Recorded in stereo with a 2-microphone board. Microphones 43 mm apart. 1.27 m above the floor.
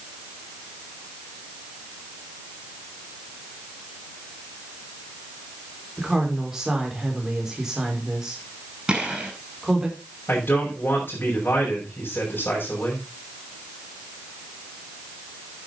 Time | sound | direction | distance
6.0 | a woman speaking | 15° right (ahead or behind) | 4.5 m
8.9 | a gunshot | 25° right (ahead or behind) | 7.5 m
10.3 | a man speaking | 50° left (ahead or behind) | 6 m